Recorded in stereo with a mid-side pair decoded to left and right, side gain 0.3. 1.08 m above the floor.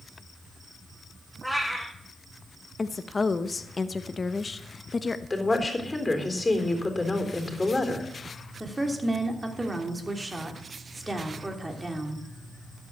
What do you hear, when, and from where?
1.4 s a cat meowing: 5° right, 5.5 m
2.8 s a woman speaking: 40° left, 0.8 m
5.3 s a woman speaking: 25° left, 3.5 m
8.6 s a woman speaking: 25° right, 3 m